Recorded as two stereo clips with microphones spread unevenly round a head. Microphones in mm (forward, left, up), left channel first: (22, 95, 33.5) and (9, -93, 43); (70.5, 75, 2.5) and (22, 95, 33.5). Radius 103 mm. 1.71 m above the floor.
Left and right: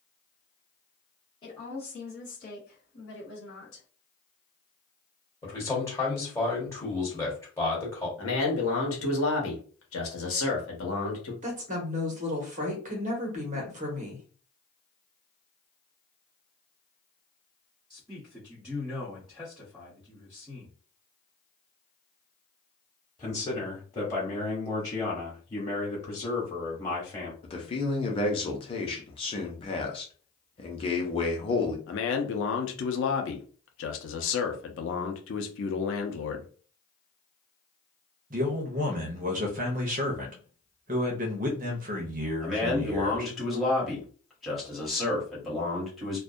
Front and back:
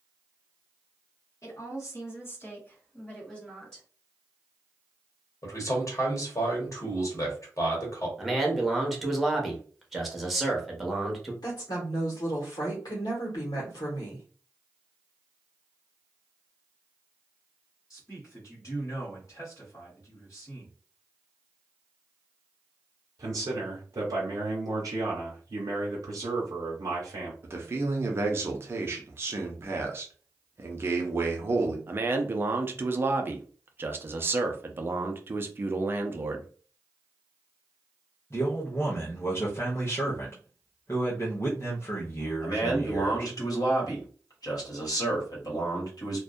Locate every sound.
1.4 s a woman speaking: 20° left, 1.4 m; by 3.9 s 75° left, 1.5 m
5.4 s a man speaking: 10° left, 1.3 m
8.2 s a man speaking: 90° left, 1.1 m
11.4 s a woman speaking: 55° right, 0.9 m
17.9 s a man speaking: 5° right, 1.2 m
23.2 s a man speaking: 160° left, 0.7 m
27.4 s a man speaking: 150° left, 0.6 m
31.9 s a man speaking: 115° left, 0.5 m
38.3 s a man speaking: 105° right, 0.6 m
42.4 s a man speaking: 5° right, 1.2 m